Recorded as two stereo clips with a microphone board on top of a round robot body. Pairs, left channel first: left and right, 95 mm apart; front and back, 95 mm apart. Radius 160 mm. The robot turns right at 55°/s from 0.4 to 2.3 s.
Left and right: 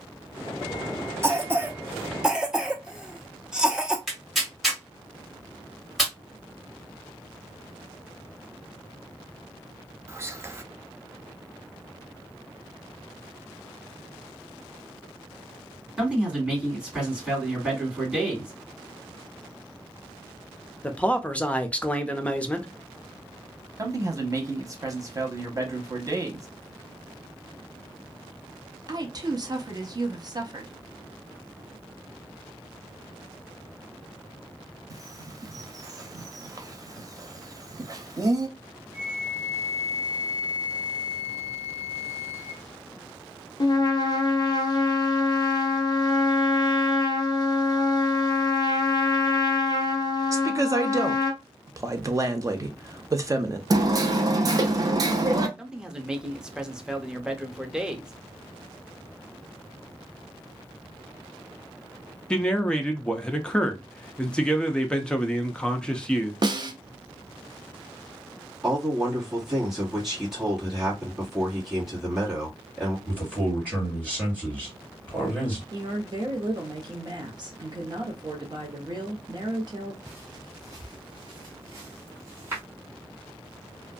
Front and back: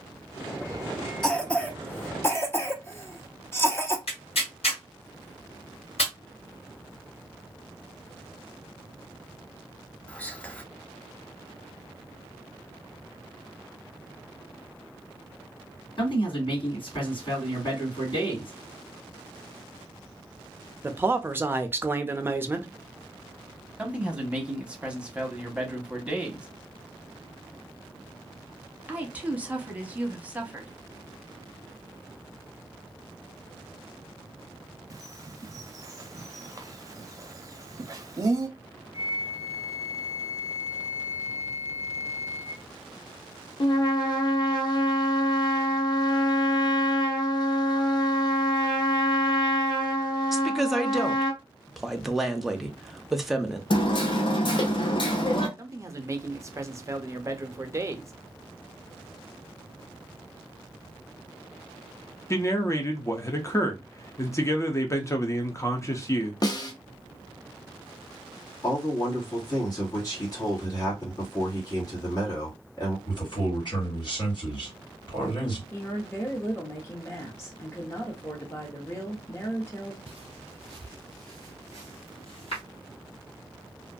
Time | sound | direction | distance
1.2 | a cough | 75° right | 1.0 m
4.1 | tearing paper | straight ahead | 1.5 m
10.1 | whispering | 60° right | 0.7 m
16.0 | a man speaking | 5° right | 2 m
20.8 | a man speaking | 150° left | 0.7 m
23.8 | a man speaking | 110° right | 1.1 m
28.9 | a woman speaking | 110° right | 0.9 m
34.9 | a bird | 135° right | 0.7 m
38.9 | a flute | 20° right | 1.2 m
43.6 | a trumpet | 45° left | 0.8 m
50.3 | a woman speaking | 95° right | 0.7 m
53.7 | hammering | 35° right | 0.5 m
55.6 | a man speaking | 165° right | 0.7 m
62.3 | a man speaking | 20° left | 0.7 m
66.4 | a snare drum | 45° right | 0.6 m
68.6 | a man speaking | 5° right | 1.6 m
73.1 | a man speaking | 15° left | 1.9 m
75.7 | a woman speaking | 55° right | 1.0 m
80.1 | footsteps | straight behind | 0.7 m